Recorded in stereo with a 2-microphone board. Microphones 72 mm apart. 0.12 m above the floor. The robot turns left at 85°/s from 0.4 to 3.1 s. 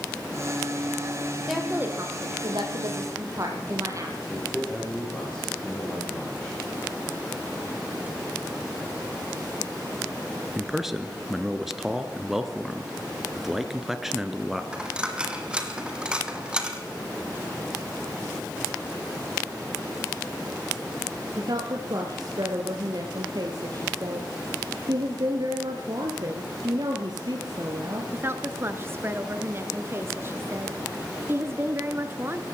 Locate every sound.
1.5 s a woman speaking: 5° left, 5 m; by 4.2 s 135° right, 5 m
4.3 s a man speaking: 10° left (ahead or behind), 10 m
10.6 s a man speaking: 5° right (ahead or behind), 1.8 m
14.7 s a dropped coin: 10° right (ahead or behind), 2 m
21.4 s a woman speaking: 60° right (ahead or behind), 2.5 m
28.1 s a woman speaking: 30° right (ahead or behind), 1.5 m